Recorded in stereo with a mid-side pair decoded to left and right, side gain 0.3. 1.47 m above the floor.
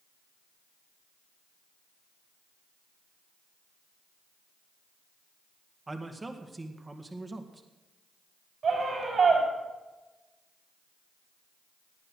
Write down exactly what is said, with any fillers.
I myself have seen promising results.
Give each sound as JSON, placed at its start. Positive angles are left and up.
{"t": 5.9, "sound": "a man speaking", "azimuth_deg": -30, "distance_m": 2.0}
{"t": 8.6, "sound": "a scream", "azimuth_deg": -65, "distance_m": 7.0}